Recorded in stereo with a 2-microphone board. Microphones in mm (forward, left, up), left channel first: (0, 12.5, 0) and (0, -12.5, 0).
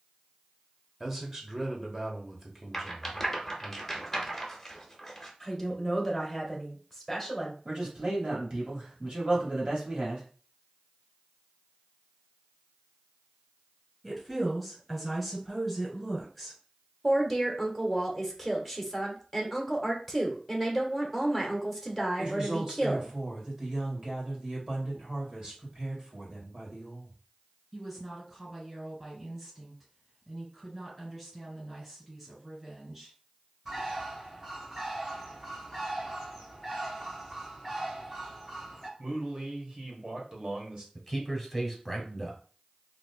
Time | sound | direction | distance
1.0 | a man speaking | 20° right (ahead or behind) | 1.1 m
2.7 | a rattle | 5° left (ahead or behind) | 0.9 m
5.4 | a woman speaking | centre (ahead or behind) | 1.2 m
7.7 | a man speaking | 45° right (ahead or behind) | 2.0 m
14.0 | a woman speaking | 5° right (ahead or behind) | 2 m
17.0 | a woman speaking | 5° right (ahead or behind) | 1.0 m
22.2 | a woman speaking | 35° right (ahead or behind) | 1.7 m
27.7 | a woman speaking | 10° right (ahead or behind) | 3 m
33.6 | a bird | 30° right (ahead or behind) | 2.5 m
39.0 | a man speaking | 40° right (ahead or behind) | 1.3 m
41.0 | a man speaking | 5° right (ahead or behind) | 1.5 m